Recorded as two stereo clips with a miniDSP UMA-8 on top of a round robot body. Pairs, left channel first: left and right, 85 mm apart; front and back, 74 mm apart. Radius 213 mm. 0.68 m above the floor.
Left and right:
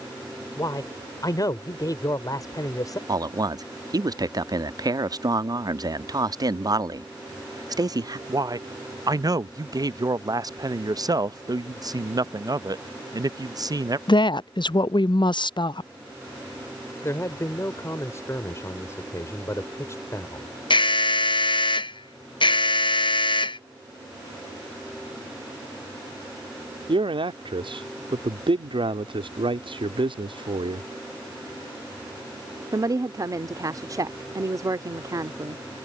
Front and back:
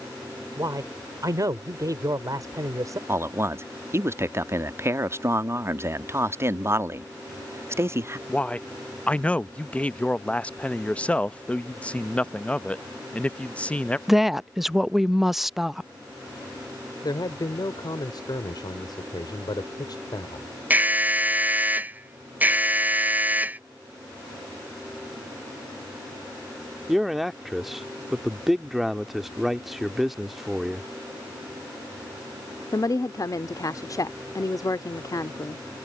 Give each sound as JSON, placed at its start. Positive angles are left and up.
{"t": 0.6, "sound": "a man speaking", "azimuth_deg": 135}
{"t": 3.1, "sound": "a man speaking", "azimuth_deg": -125}
{"t": 8.3, "sound": "a man speaking", "azimuth_deg": -70}
{"t": 14.1, "sound": "a woman speaking", "azimuth_deg": 95}
{"t": 17.0, "sound": "a man speaking", "azimuth_deg": 30}
{"t": 20.7, "sound": "an alarm", "azimuth_deg": 110}
{"t": 26.9, "sound": "a man speaking", "azimuth_deg": -90}
{"t": 32.7, "sound": "a woman speaking", "azimuth_deg": -40}